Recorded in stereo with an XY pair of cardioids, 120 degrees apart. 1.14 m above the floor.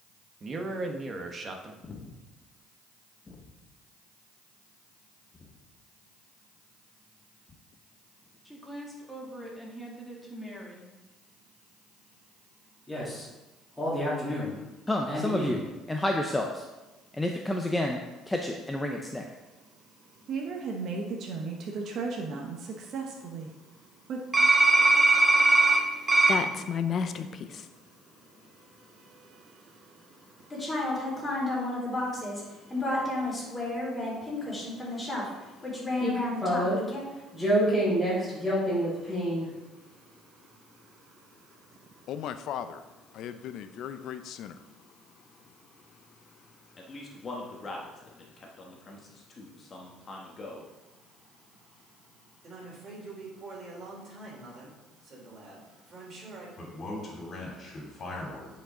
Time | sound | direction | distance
0.4 | a man speaking | 35° right | 1.1 m
1.8 | breathing | 25° left | 0.9 m
8.4 | a woman speaking | straight ahead | 2.5 m
12.9 | a man speaking | 5° left | 3 m
14.9 | a man speaking | 10° left | 0.6 m
20.3 | a woman speaking | 55° right | 1.1 m
24.3 | typing on a keyboard | 25° right | 1.1 m
26.3 | a woman speaking | 45° left | 0.7 m
30.5 | a woman speaking | 15° left | 4 m
36.0 | a woman speaking | 5° left | 4.5 m
42.1 | a man speaking | 65° left | 0.5 m
46.8 | a man speaking | 30° left | 1.3 m
52.4 | a man speaking | 35° right | 3.5 m
56.6 | a man speaking | 40° left | 3 m